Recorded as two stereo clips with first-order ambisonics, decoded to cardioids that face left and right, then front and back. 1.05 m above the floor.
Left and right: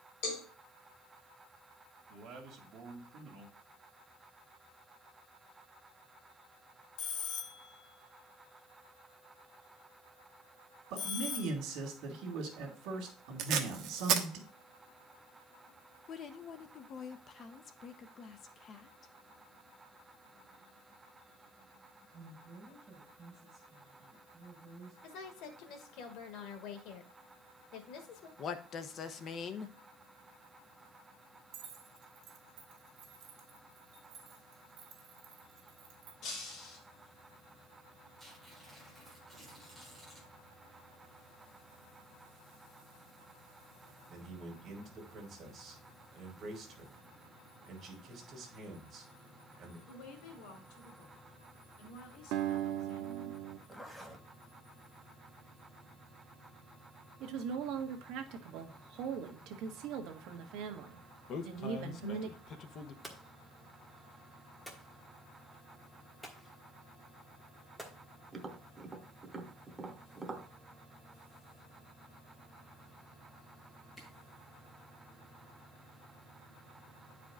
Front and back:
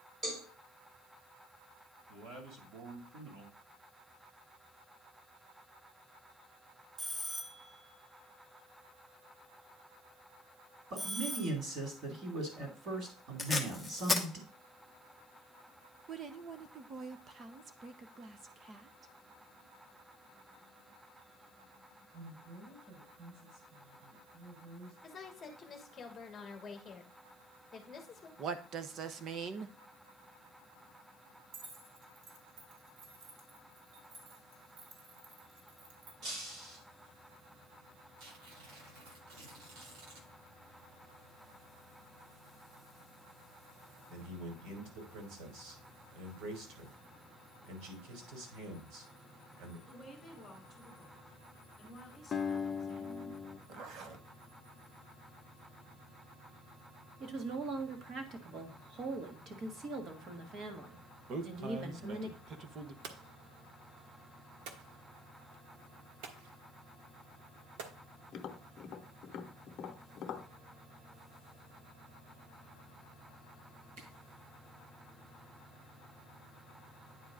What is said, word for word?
Gladys Born Criminal. But many insist that he was at first a man. Some d- Would anyone at the Royal Palace break a glass cat? As I said to Miss Kilburn on our way here, if Missus Mc- What does this mean? Then he went in to the princess and embraced her, and she kissed his hands, and away they walked to the ball, and while he smiled, it was no longer practicable wholly to conceal them from the family. Both and times even from met the a pitiful de-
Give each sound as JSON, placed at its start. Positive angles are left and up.
{"t": 0.2, "sound": "a cowbell", "azimuth_deg": 105, "distance_m": 2.5}
{"t": 2.1, "sound": "a man speaking", "azimuth_deg": -135, "distance_m": 2.5}
{"t": 7.0, "sound": "a bell", "azimuth_deg": 110, "distance_m": 1.1}
{"t": 10.9, "sound": "a man speaking", "azimuth_deg": -125, "distance_m": 2.5}
{"t": 13.4, "sound": "tape being pulled", "azimuth_deg": -85, "distance_m": 1.0}
{"t": 16.1, "sound": "a woman speaking", "azimuth_deg": 130, "distance_m": 0.7}
{"t": 22.1, "sound": "a woman speaking", "azimuth_deg": -160, "distance_m": 4.5}
{"t": 25.0, "sound": "a woman speaking", "azimuth_deg": 70, "distance_m": 1.4}
{"t": 28.4, "sound": "a woman speaking", "azimuth_deg": 140, "distance_m": 0.7}
{"t": 31.5, "sound": "keys jangling", "azimuth_deg": -135, "distance_m": 2.5}
{"t": 36.2, "sound": "breaking glass", "azimuth_deg": 135, "distance_m": 3.0}
{"t": 38.2, "sound": "tearing paper", "azimuth_deg": -175, "distance_m": 7.0}
{"t": 44.1, "sound": "a man speaking", "azimuth_deg": -150, "distance_m": 3.0}
{"t": 49.9, "sound": "a woman speaking", "azimuth_deg": 85, "distance_m": 2.5}
{"t": 52.3, "sound": "a guitar", "azimuth_deg": -70, "distance_m": 0.7}
{"t": 53.7, "sound": "a zipper", "azimuth_deg": 175, "distance_m": 1.1}
{"t": 57.2, "sound": "a woman speaking", "azimuth_deg": -120, "distance_m": 1.5}
{"t": 61.3, "sound": "a man speaking", "azimuth_deg": 130, "distance_m": 1.0}
{"t": 63.0, "sound": "hammering", "azimuth_deg": 180, "distance_m": 1.2}
{"t": 68.3, "sound": "tapping", "azimuth_deg": -20, "distance_m": 0.8}
{"t": 74.0, "sound": "a camera shutter", "azimuth_deg": 170, "distance_m": 5.5}